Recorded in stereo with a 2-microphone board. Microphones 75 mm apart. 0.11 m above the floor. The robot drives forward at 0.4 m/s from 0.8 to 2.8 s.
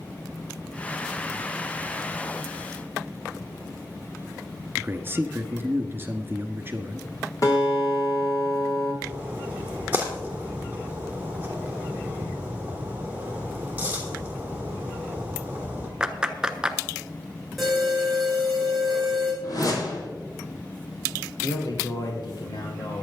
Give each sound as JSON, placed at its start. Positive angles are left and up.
{"t": 4.8, "sound": "a man speaking", "side_deg": -30, "distance_m": 1.3}
{"t": 7.4, "sound": "a guitar", "side_deg": 45, "distance_m": 5.5}
{"t": 9.0, "sound": "a splash", "side_deg": -25, "distance_m": 3.0}
{"t": 16.0, "sound": "a clap", "side_deg": -10, "distance_m": 0.9}
{"t": 17.6, "sound": "an alarm", "side_deg": 0, "distance_m": 6.5}
{"t": 19.4, "sound": "a whoosh", "side_deg": 55, "distance_m": 3.0}
{"t": 21.4, "sound": "a man speaking", "side_deg": 70, "distance_m": 4.0}